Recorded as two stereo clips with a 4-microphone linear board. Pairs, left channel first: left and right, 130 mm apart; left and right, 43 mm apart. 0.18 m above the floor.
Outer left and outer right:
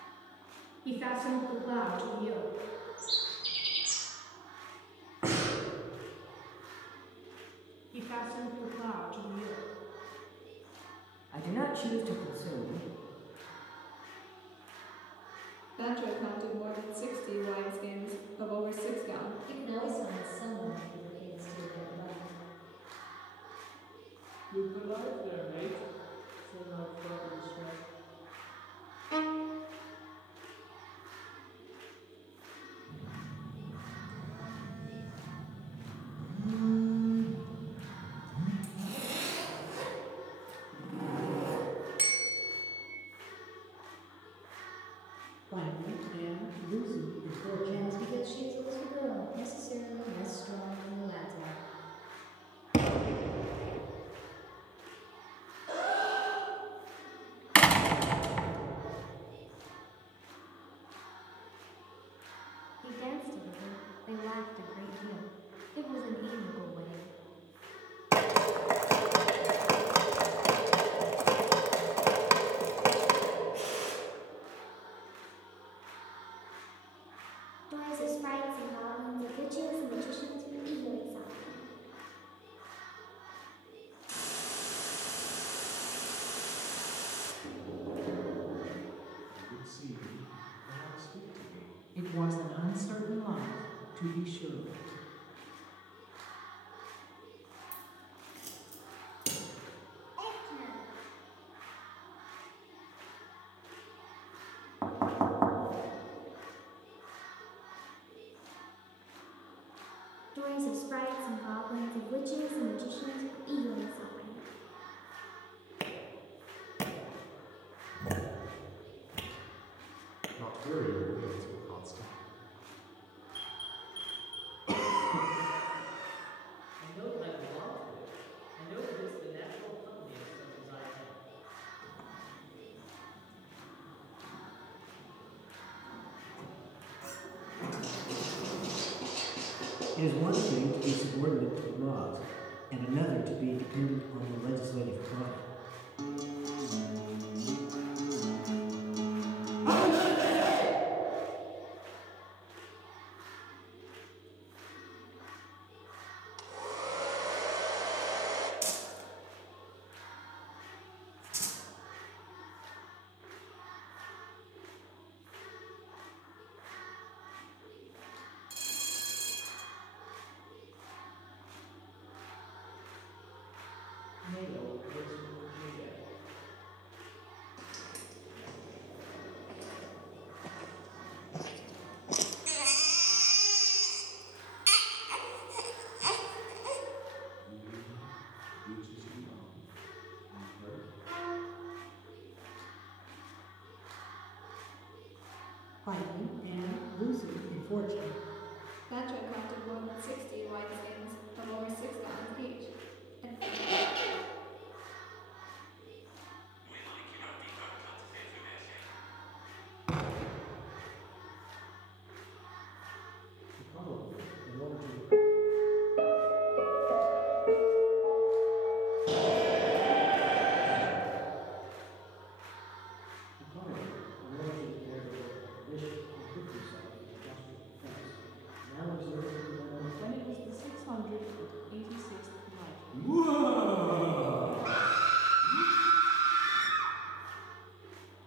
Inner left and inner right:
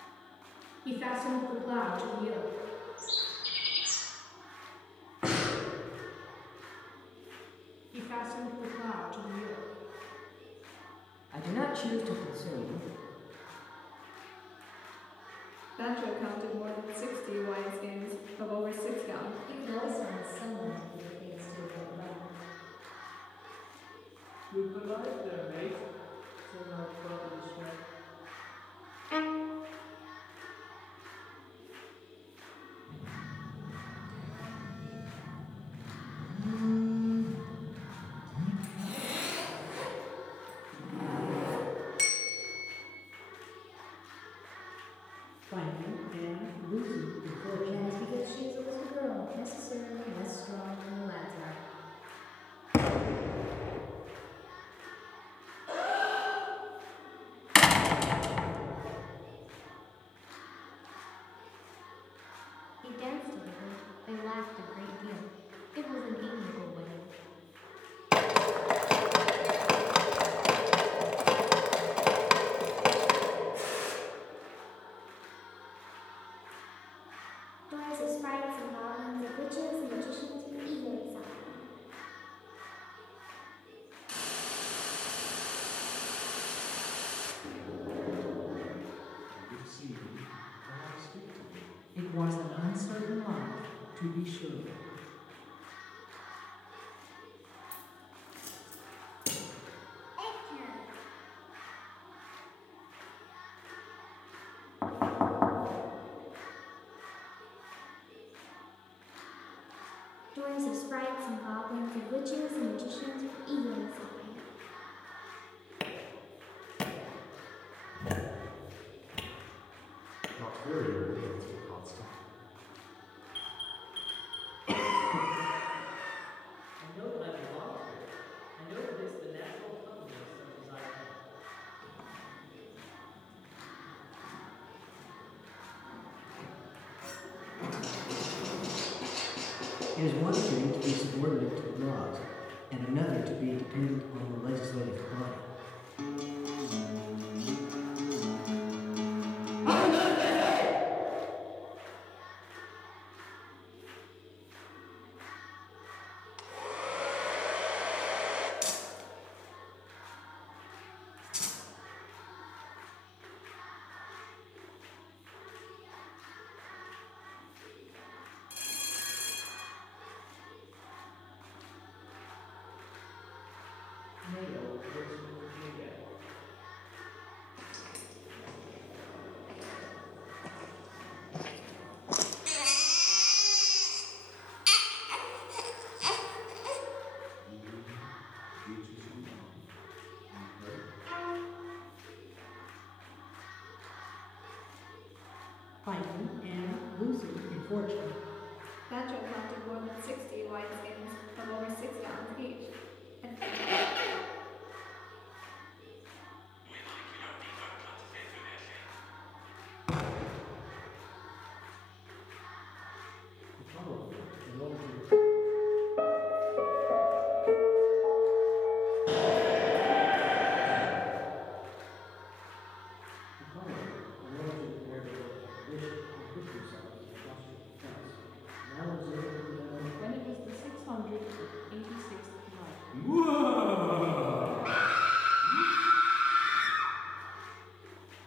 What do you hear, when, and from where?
0.8 s a woman speaking: 15° right (ahead or behind), 3 m
3.0 s a bird: 40° right (ahead or behind), 2 m
5.2 s breathing: 20° right (ahead or behind), 1.5 m
7.9 s a woman speaking: 10° right (ahead or behind), 1.9 m
11.3 s a man speaking: 15° left (ahead or behind), 1.1 m
15.8 s a woman speaking: 40° right (ahead or behind), 1.8 m
19.4 s a woman speaking: 55° right (ahead or behind), 3 m
24.5 s a woman speaking: 40° right (ahead or behind), 2.5 m
29.1 s a violin: 35° left (ahead or behind), 0.6 m
32.9 s a phone buzzing: 20° right (ahead or behind), 1.1 m
38.6 s a zipper: 25° right (ahead or behind), 1.9 m
42.0 s a bell: 10° right (ahead or behind), 2.5 m
45.5 s a woman speaking: 40° right (ahead or behind), 3 m
47.7 s a woman speaking: 50° left (ahead or behind), 1.8 m
52.7 s an explosion: 70° left (ahead or behind), 0.9 m
55.7 s a gasp: 30° right (ahead or behind), 2.5 m
57.5 s a door slam: 10° left (ahead or behind), 0.7 m
62.8 s a woman speaking: 20° right (ahead or behind), 1.0 m
68.1 s dripping: 20° right (ahead or behind), 0.5 m
73.5 s a gunshot: 55° right (ahead or behind), 3 m
77.7 s a woman speaking: 30° right (ahead or behind), 2.0 m
84.1 s a hiss: 25° left (ahead or behind), 0.9 m
87.4 s knocking: 25° right (ahead or behind), 1.5 m
89.3 s a man speaking: 25° right (ahead or behind), 2 m
92.0 s a woman speaking: 5° right (ahead or behind), 1.6 m
97.7 s scissors: 60° right (ahead or behind), 2.5 m
100.2 s a child speaking: 20° right (ahead or behind), 1.1 m
104.8 s knocking: 25° right (ahead or behind), 0.8 m
110.3 s a woman speaking: 15° right (ahead or behind), 1.8 m
115.8 s a clap: 20° left (ahead or behind), 0.8 m
120.4 s a man speaking: 25° left (ahead or behind), 1.4 m
123.3 s an alarm: 30° right (ahead or behind), 1.9 m
124.7 s a cough: 30° left (ahead or behind), 1.1 m
126.8 s a man speaking: 20° right (ahead or behind), 3 m
131.8 s a sliding door: 20° left (ahead or behind), 0.9 m
137.8 s writing: 5° left (ahead or behind), 2.5 m
140.0 s a man speaking: 20° right (ahead or behind), 1.6 m
146.0 s a guitar: 30° right (ahead or behind), 0.8 m
149.6 s a shout: 25° right (ahead or behind), 1.8 m
156.4 s a hair dryer: 30° right (ahead or behind), 0.7 m
158.6 s crumpling: 20° right (ahead or behind), 1.0 m
168.5 s a bell: 45° right (ahead or behind), 0.6 m
174.2 s a woman speaking: 30° right (ahead or behind), 2.5 m
177.6 s footsteps: 25° right (ahead or behind), 2.5 m; by 182.4 s 80° left, 0.6 m
182.5 s a baby crying: 20° right (ahead or behind), 0.9 m
187.4 s a man speaking: 45° right (ahead or behind), 2.5 m
191.1 s a violin: 25° right (ahead or behind), 2.5 m
195.9 s a woman speaking: 25° left (ahead or behind), 1.3 m
198.9 s a woman speaking: 35° right (ahead or behind), 1.5 m
203.4 s a squeak: 45° left (ahead or behind), 0.8 m
206.7 s whispering: 20° left (ahead or behind), 1.3 m
209.9 s an explosion: 5° right (ahead or behind), 0.6 m
213.6 s a man speaking: 30° right (ahead or behind), 2.5 m
215.1 s a piano: 65° right (ahead or behind), 0.8 m
219.1 s a shout: 40° right (ahead or behind), 2 m
223.4 s a man speaking: 55° right (ahead or behind), 2.5 m
230.0 s a woman speaking: 25° right (ahead or behind), 1.1 m
232.9 s laughter: 35° left (ahead or behind), 1.5 m
234.7 s a scream: 25° right (ahead or behind), 1.1 m